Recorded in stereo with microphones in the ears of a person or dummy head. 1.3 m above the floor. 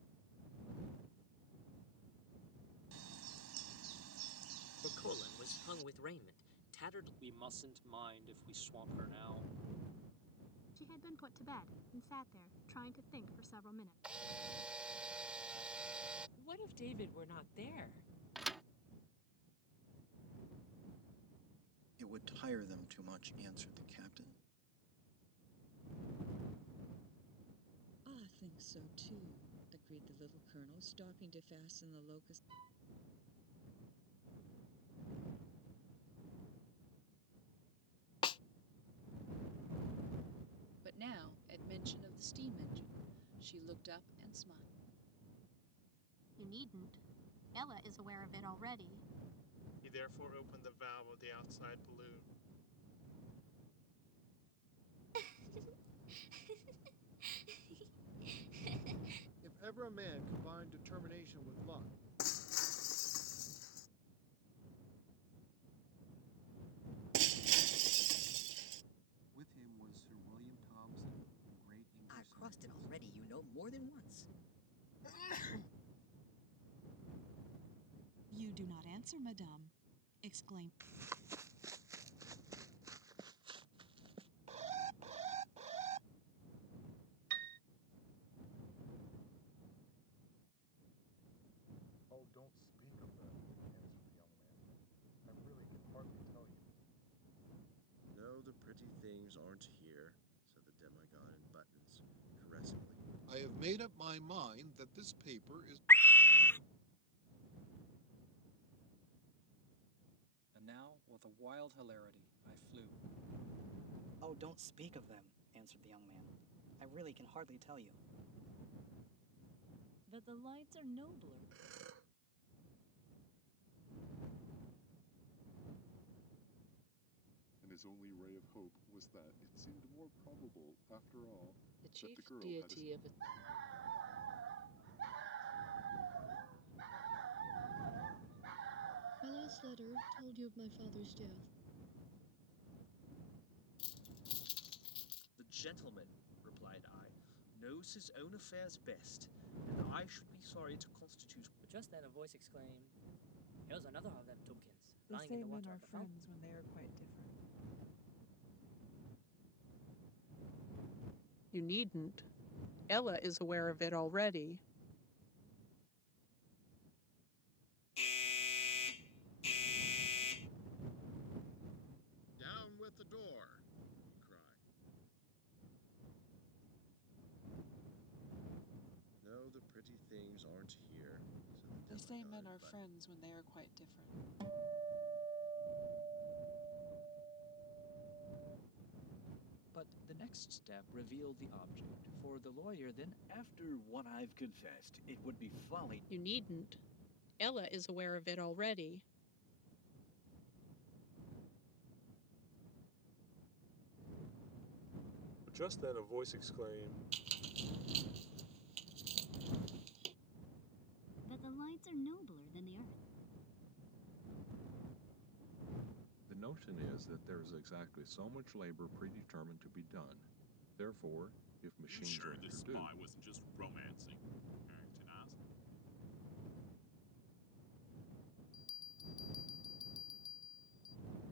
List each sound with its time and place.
2.9 s a bird: 85° right
4.8 s a man speaking: 75° left (ahead or behind)
7.2 s a man speaking: 30° right (ahead or behind)
10.8 s a woman speaking: 15° left (ahead or behind)
14.0 s a camera shutter: centre (ahead or behind)
16.4 s a woman speaking: 45° left (ahead or behind)
18.4 s a thud: 5° right (ahead or behind)
22.0 s a man speaking: 75° right (ahead or behind)
28.1 s a woman speaking: 30° right (ahead or behind)
32.5 s a flute: 25° right (ahead or behind)
38.2 s a snare drum: 30° left (ahead or behind)
40.8 s a woman speaking: 55° right (ahead or behind)
46.4 s a woman speaking: 25° right (ahead or behind)
49.8 s a man speaking: 85° left
55.1 s a giggle: 45° right (ahead or behind)
59.4 s a man speaking: 10° right (ahead or behind)
62.2 s breaking glass: 75° left (ahead or behind)
67.1 s breaking glass: 70° right (ahead or behind)
69.3 s a man speaking: 70° right (ahead or behind)
72.1 s a man speaking: 60° left (ahead or behind)
75.0 s a sneeze: 45° left (ahead or behind)
78.3 s a woman speaking: 40° right (ahead or behind)
80.8 s running footsteps: 15° right (ahead or behind); by 84.3 s 30° right (ahead or behind)
84.5 s an alarm: 40° right (ahead or behind)
87.3 s a piano: 55° right (ahead or behind)
92.1 s a man speaking: 20° left (ahead or behind)
98.1 s a man speaking: 80° right
103.3 s a man speaking: 30° right (ahead or behind)
105.9 s a scream: 10° left (ahead or behind)
110.5 s a man speaking: 65° right (ahead or behind)
114.2 s a man speaking: 40° right (ahead or behind)
120.1 s a woman speaking: 35° right (ahead or behind)
121.5 s breathing: 60° right (ahead or behind)
127.6 s a man speaking: 15° left (ahead or behind)
131.8 s a woman speaking: 35° right (ahead or behind)
133.2 s a dog barking: 70° right (ahead or behind)
139.2 s a woman speaking: 35° right (ahead or behind)
143.8 s keys jangling: 30° left (ahead or behind)
145.4 s a man speaking: 80° left
151.6 s a man speaking: 55° right (ahead or behind)
155.1 s a woman speaking: 45° left (ahead or behind)
161.5 s a woman speaking: 20° left (ahead or behind)
168.0 s an alarm: 30° left (ahead or behind)
172.4 s a man speaking: 80° left
179.2 s a man speaking: 70° right (ahead or behind)
181.9 s a woman speaking: 25° left (ahead or behind)
184.4 s a guitar: 25° right (ahead or behind)
189.7 s a man speaking: 55° left (ahead or behind)
193.3 s a man speaking: 40° left (ahead or behind)
196.1 s a woman speaking: 40° left (ahead or behind)
205.5 s a man speaking: 15° right (ahead or behind)
207.1 s a squeak: 35° right (ahead or behind)
211.2 s a woman speaking: 35° left (ahead or behind)
216.3 s a man speaking: 70° right (ahead or behind)
221.9 s a man speaking: 75° left (ahead or behind)
228.5 s a bell: 25° left (ahead or behind)